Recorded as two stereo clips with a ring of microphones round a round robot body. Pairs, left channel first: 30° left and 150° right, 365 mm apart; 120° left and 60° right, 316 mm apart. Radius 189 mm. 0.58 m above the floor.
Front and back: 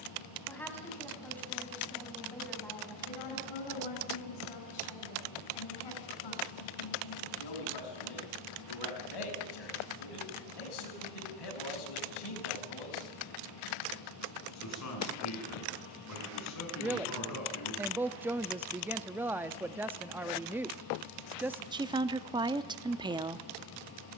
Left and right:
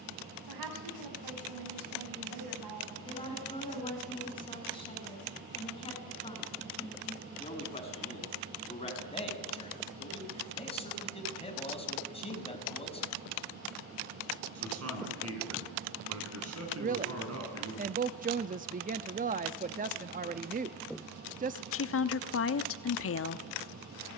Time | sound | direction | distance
0.5 | a woman speaking | 55° right | 5 m
3.0 | a woman speaking | 45° left | 6.5 m
7.4 | a man speaking | 50° left | 5.5 m
9.1 | a man speaking | 50° left | 5.5 m
14.6 | a man speaking | 15° right | 8 m
16.8 | a woman speaking | 75° right | 0.6 m
21.7 | a woman speaking | 135° left | 0.9 m